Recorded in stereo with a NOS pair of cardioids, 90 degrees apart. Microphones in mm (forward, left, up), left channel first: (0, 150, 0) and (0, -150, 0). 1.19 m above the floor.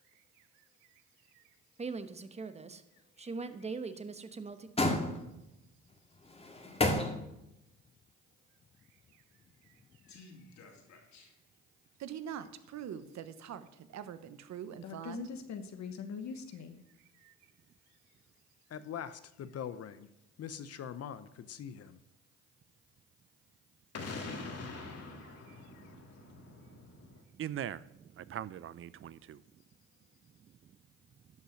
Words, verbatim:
Failing to secure this, she went daily to Mister Tumulty. Could he not prove that his heart had ever been true and Doctors fond? and dispensaries are no use to me. At last the bell rang. Missus Charmand could see him. In there. I pounded on A twenty-two.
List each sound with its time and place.
1.8 s a woman speaking: 20° right, 1.1 m
4.8 s a door slam: 20° left, 1.6 m
10.1 s a man speaking: 70° left, 3 m
12.0 s a woman speaking: 70° right, 1.0 m
14.8 s a woman speaking: 65° left, 1.0 m
18.7 s a man speaking: 55° left, 0.7 m
23.9 s an explosion: 55° left, 2.0 m
27.4 s a man speaking: 45° right, 0.5 m